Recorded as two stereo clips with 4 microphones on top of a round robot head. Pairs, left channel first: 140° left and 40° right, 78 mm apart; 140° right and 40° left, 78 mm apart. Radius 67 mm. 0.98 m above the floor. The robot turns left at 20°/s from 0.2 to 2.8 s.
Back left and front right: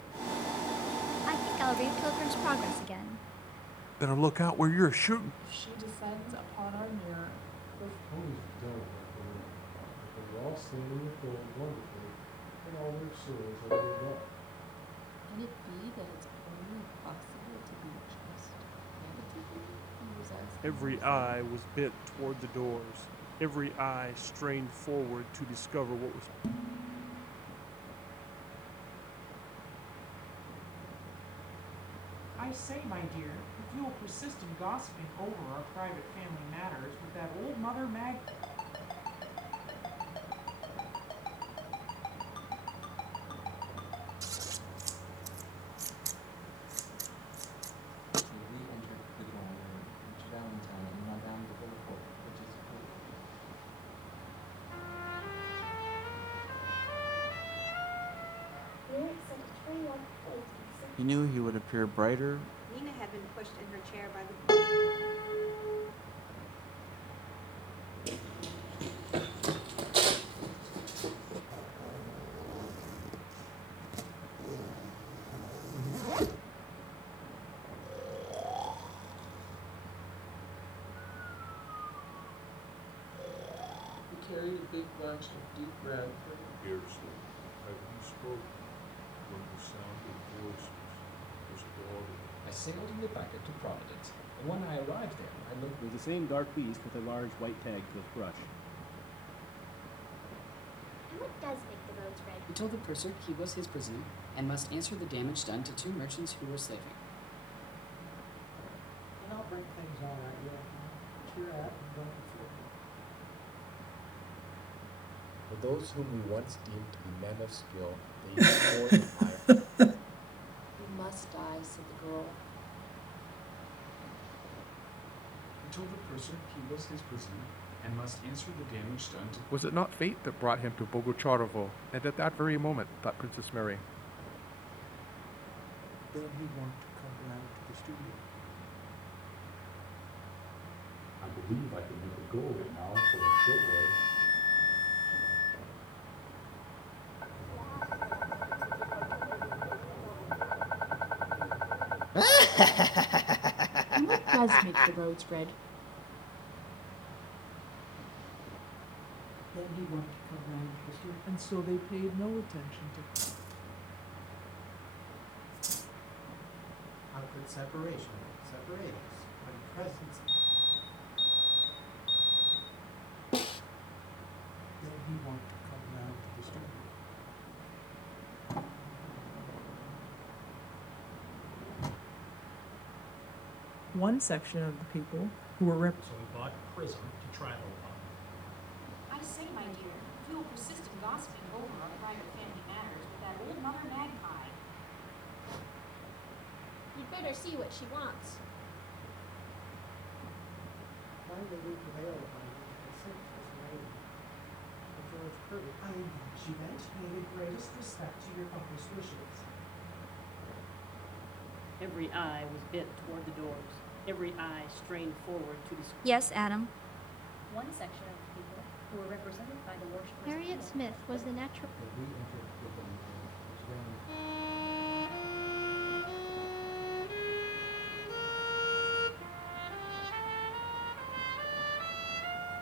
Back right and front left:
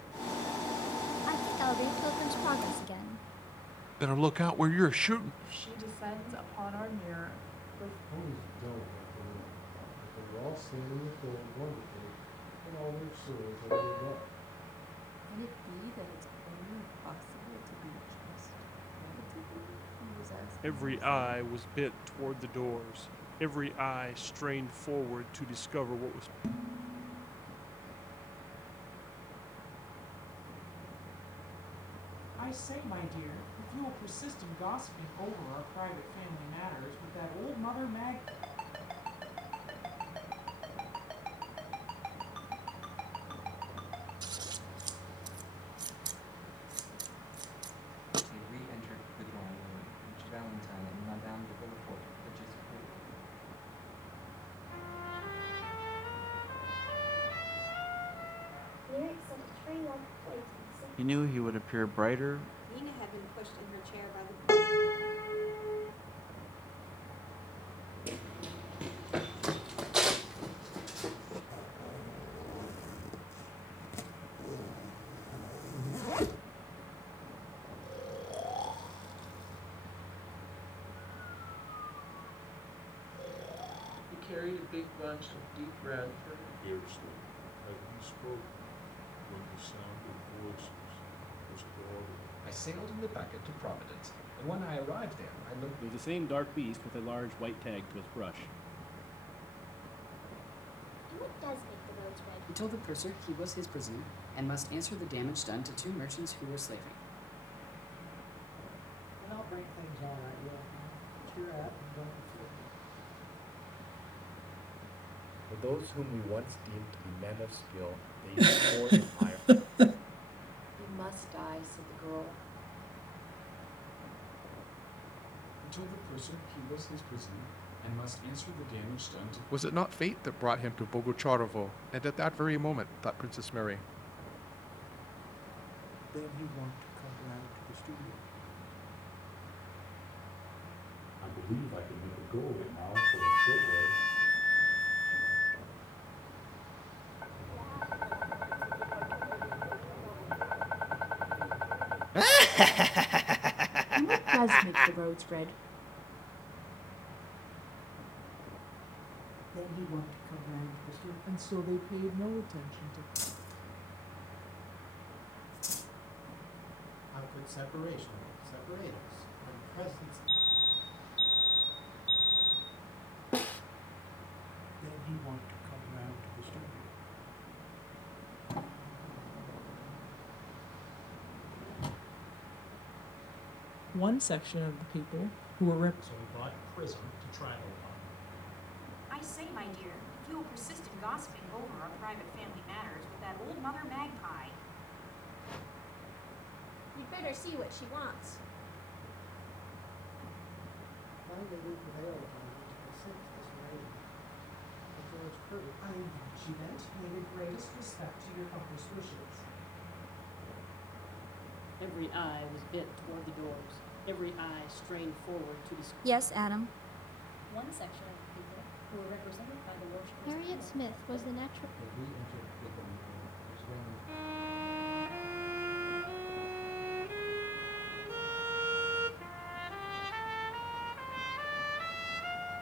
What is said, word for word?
I think I'll read Pilgrim's Progress again. Better look out where you're shooting. She descends upon our mirror with always done but we all sing and feel wonderfully, and all their souls are laid up. Can it be that it's only possible to be just negatively? He was asking. Every eye was bent toward the doors. Every eye strained forward to discover what was. I say, my dear, if you will persist in gossiping over our private family matters with that old Mother Mag... She re-entered the drawing room, which Valentine and Madame de Villefort participated in. He knew he would appear brighter. Nina had been pushed in her chair by the... He carried a big bunch of deep breath for him. Fiercely, have you spoken when the sound of voices was broader? I sailed in the packet to Providence, and when I arrived there, I looked... It was the same dark beast with a large white tag to his brush. What does make the roads red? He told the purser he was his prisoner, and must answer the damage done to two merchants who were slaving. And I'll break things all right, yeah. Cheer up and don't be fearful. For those whom we once deemed to be men of skill, they used more than fire. You must die, said the girl. He told the person he was his prisoner and must answer the damage done to... Was it not fate that brought him to Bogucharovo, and at that very moment, thought Princess Mary. Then he wanted to come round to the studio. I believe I can make a go of it now for a short way. What does make the roads red? Then he wanted to come round to the studio, and so they paid no attention to... Outward separation, separate us, when presence... Then he wanted to come round to the studio. One section of the people who were rep- So we bought prison to try to upon. I say, my dear, if you will persist in gossiping over our private family matters with that old Mother Magpie. You'd better see what she wants. Finally we prevailed upon her to consent to this marriage. But George Kirby, I know, she then paid the greatest respect to your uncle's wishes. Every eye was bent toward the doors. Every eye strained forward to the... Yes, Adam. One section of the people who were represented by the worshipers... Harriet Smith was a natural... We entered the drawing room, which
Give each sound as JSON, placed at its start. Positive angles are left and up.
{"t": 1.3, "sound": "a woman speaking", "azimuth_deg": -110, "distance_m": 1.0}
{"t": 4.0, "sound": "a man speaking", "azimuth_deg": 110, "distance_m": 0.6}
{"t": 5.4, "sound": "a woman speaking", "azimuth_deg": -40, "distance_m": 3.0}
{"t": 8.1, "sound": "a man speaking", "azimuth_deg": 170, "distance_m": 5.0}
{"t": 13.7, "sound": "a piano", "azimuth_deg": 180, "distance_m": 8.5}
{"t": 15.3, "sound": "a woman speaking", "azimuth_deg": -15, "distance_m": 1.9}
{"t": 20.6, "sound": "a man speaking", "azimuth_deg": -45, "distance_m": 0.5}
{"t": 26.4, "sound": "dishes clattering", "azimuth_deg": 115, "distance_m": 1.7}
{"t": 32.4, "sound": "a woman speaking", "azimuth_deg": -110, "distance_m": 7.5}
{"t": 38.3, "sound": "a ringtone", "azimuth_deg": 115, "distance_m": 4.5}
{"t": 44.2, "sound": "scissors", "azimuth_deg": 5, "distance_m": 0.8}
{"t": 48.3, "sound": "a man speaking", "azimuth_deg": 130, "distance_m": 5.5}
{"t": 54.7, "sound": "a trumpet", "azimuth_deg": -170, "distance_m": 8.0}
{"t": 58.9, "sound": "a woman speaking", "azimuth_deg": 115, "distance_m": 4.0}
{"t": 61.0, "sound": "a man speaking", "azimuth_deg": -35, "distance_m": 0.5}
{"t": 62.7, "sound": "a woman speaking", "azimuth_deg": -140, "distance_m": 3.0}
{"t": 64.5, "sound": "a piano", "azimuth_deg": 170, "distance_m": 0.6}
{"t": 68.1, "sound": "running footsteps", "azimuth_deg": -30, "distance_m": 1.6}
{"t": 71.5, "sound": "a zipper", "azimuth_deg": -85, "distance_m": 1.7}
{"t": 77.8, "sound": "snoring", "azimuth_deg": -115, "distance_m": 2.0}
{"t": 84.1, "sound": "a woman speaking", "azimuth_deg": 115, "distance_m": 6.0}
{"t": 86.6, "sound": "a man speaking", "azimuth_deg": -155, "distance_m": 3.0}
{"t": 92.4, "sound": "a man speaking", "azimuth_deg": 140, "distance_m": 4.5}
{"t": 95.8, "sound": "a man speaking", "azimuth_deg": 130, "distance_m": 0.9}
{"t": 101.1, "sound": "a woman speaking", "azimuth_deg": -120, "distance_m": 4.0}
{"t": 102.5, "sound": "a man speaking", "azimuth_deg": 165, "distance_m": 2.0}
{"t": 109.2, "sound": "a man speaking", "azimuth_deg": 175, "distance_m": 4.0}
{"t": 115.5, "sound": "a man speaking", "azimuth_deg": -30, "distance_m": 2.0}
{"t": 118.4, "sound": "a giggle", "azimuth_deg": 15, "distance_m": 1.0}
{"t": 120.8, "sound": "a woman speaking", "azimuth_deg": 110, "distance_m": 3.0}
{"t": 125.6, "sound": "a man speaking", "azimuth_deg": -135, "distance_m": 9.5}
{"t": 129.5, "sound": "a man speaking", "azimuth_deg": 140, "distance_m": 0.6}
{"t": 136.1, "sound": "a man speaking", "azimuth_deg": -85, "distance_m": 2.0}
{"t": 141.2, "sound": "a man speaking", "azimuth_deg": -115, "distance_m": 4.0}
{"t": 142.9, "sound": "a flute", "azimuth_deg": 135, "distance_m": 0.8}
{"t": 147.2, "sound": "tapping", "azimuth_deg": 105, "distance_m": 0.7}
{"t": 152.2, "sound": "laughter", "azimuth_deg": 125, "distance_m": 0.9}
{"t": 153.9, "sound": "a woman speaking", "azimuth_deg": -15, "distance_m": 1.3}
{"t": 159.5, "sound": "a man speaking", "azimuth_deg": 175, "distance_m": 8.5}
{"t": 161.3, "sound": "a woman speaking", "azimuth_deg": 70, "distance_m": 1.2}
{"t": 163.2, "sound": "crumpling", "azimuth_deg": -90, "distance_m": 5.0}
{"t": 167.1, "sound": "a man speaking", "azimuth_deg": -165, "distance_m": 9.5}
{"t": 170.3, "sound": "a fire alarm", "azimuth_deg": 140, "distance_m": 5.5}
{"t": 173.3, "sound": "a snare drum", "azimuth_deg": 150, "distance_m": 1.1}
{"t": 174.8, "sound": "a man speaking", "azimuth_deg": 105, "distance_m": 3.5}
{"t": 178.5, "sound": "a sliding door", "azimuth_deg": -170, "distance_m": 1.7}
{"t": 183.9, "sound": "a woman speaking", "azimuth_deg": -160, "distance_m": 1.2}
{"t": 186.0, "sound": "a man speaking", "azimuth_deg": -105, "distance_m": 5.5}
{"t": 189.1, "sound": "a woman speaking", "azimuth_deg": -45, "distance_m": 5.0}
{"t": 195.4, "sound": "a whoosh", "azimuth_deg": -65, "distance_m": 1.2}
{"t": 196.9, "sound": "a woman speaking", "azimuth_deg": 170, "distance_m": 2.5}
{"t": 201.3, "sound": "a man speaking", "azimuth_deg": -160, "distance_m": 7.0}
{"t": 205.8, "sound": "a woman speaking", "azimuth_deg": 170, "distance_m": 9.0}
{"t": 211.8, "sound": "a man speaking", "azimuth_deg": -110, "distance_m": 2.0}
{"t": 216.0, "sound": "a woman speaking", "azimuth_deg": 40, "distance_m": 0.6}
{"t": 217.5, "sound": "a woman speaking", "azimuth_deg": -145, "distance_m": 3.5}
{"t": 220.2, "sound": "a woman speaking", "azimuth_deg": -120, "distance_m": 1.7}
{"t": 221.8, "sound": "a man speaking", "azimuth_deg": -175, "distance_m": 9.0}
{"t": 224.1, "sound": "a violin", "azimuth_deg": 105, "distance_m": 1.4}
{"t": 229.2, "sound": "a trumpet", "azimuth_deg": -50, "distance_m": 3.5}